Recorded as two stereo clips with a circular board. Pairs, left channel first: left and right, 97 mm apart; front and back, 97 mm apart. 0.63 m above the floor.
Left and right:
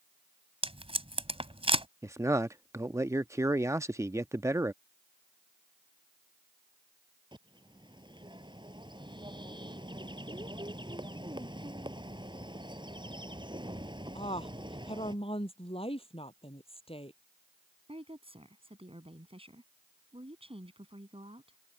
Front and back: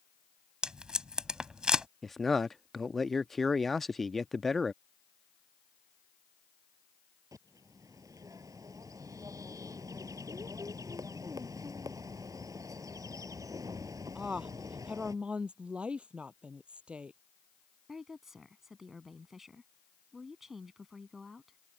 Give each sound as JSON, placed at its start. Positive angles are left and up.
{"t": 0.6, "sound": "tape being pulled", "azimuth_deg": -100}
{"t": 2.0, "sound": "a man speaking", "azimuth_deg": -90}
{"t": 7.3, "sound": "a bird", "azimuth_deg": -125}
{"t": 14.2, "sound": "a woman speaking", "azimuth_deg": 100}
{"t": 17.9, "sound": "a woman speaking", "azimuth_deg": -95}